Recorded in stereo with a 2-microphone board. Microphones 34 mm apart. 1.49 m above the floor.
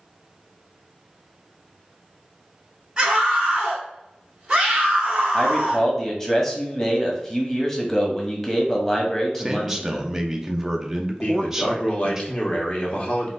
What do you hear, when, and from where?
3.0 s a scream: 15° right (ahead or behind), 1.3 m
5.3 s a man speaking: 10° left (ahead or behind), 1.2 m
9.4 s a man speaking: 10° right (ahead or behind), 0.6 m
11.2 s a man speaking: 40° left (ahead or behind), 1.2 m